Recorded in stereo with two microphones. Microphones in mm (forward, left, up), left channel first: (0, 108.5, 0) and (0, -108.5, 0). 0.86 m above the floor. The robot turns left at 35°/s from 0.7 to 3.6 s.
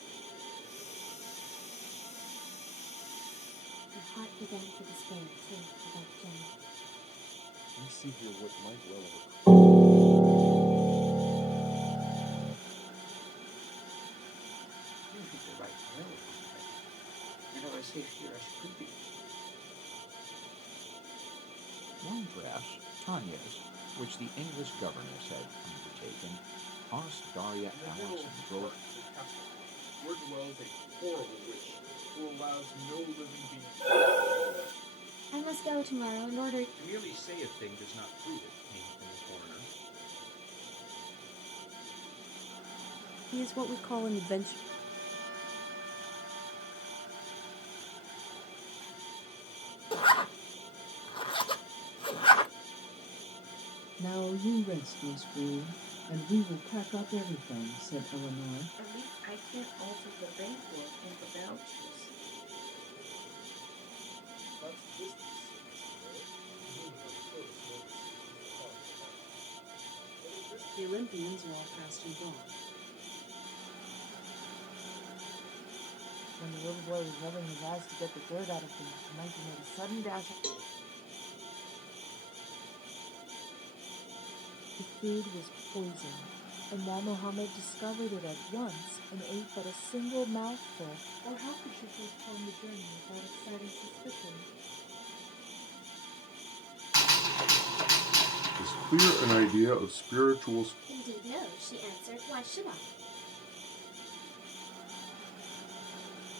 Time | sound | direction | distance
3.9 | a woman speaking | 10° left (ahead or behind) | 1.5 m
7.8 | a man speaking | 35° left (ahead or behind) | 0.8 m
9.5 | a piano | 10° right (ahead or behind) | 0.5 m
15.1 | a man speaking | 15° right (ahead or behind) | 3 m
22.0 | a man speaking | 30° right (ahead or behind) | 0.7 m
27.7 | a man speaking | 30° right (ahead or behind) | 2.5 m
33.8 | breathing | 30° right (ahead or behind) | 3 m
35.3 | a woman speaking | 25° right (ahead or behind) | 1.0 m
36.8 | a man speaking | 55° left (ahead or behind) | 1.3 m
43.3 | a woman speaking | 10° left (ahead or behind) | 0.5 m
44.7 | a trumpet | 65° right (ahead or behind) | 3 m
49.9 | a zipper | 25° left (ahead or behind) | 0.6 m
54.0 | a woman speaking | 15° left (ahead or behind) | 1.3 m
58.8 | a woman speaking | 65° right (ahead or behind) | 2.0 m
64.6 | a man speaking | 15° right (ahead or behind) | 3.5 m
70.8 | a woman speaking | 55° right (ahead or behind) | 2.5 m
76.4 | a woman speaking | 15° left (ahead or behind) | 1.2 m
80.4 | a cowbell | 5° right (ahead or behind) | 0.7 m
84.8 | a woman speaking | 20° left (ahead or behind) | 0.7 m
91.2 | a woman speaking | 40° left (ahead or behind) | 1.2 m
96.9 | a gunshot | 15° right (ahead or behind) | 3.5 m
98.6 | a man speaking | 20° right (ahead or behind) | 1.5 m
100.9 | a woman speaking | 65° right (ahead or behind) | 2 m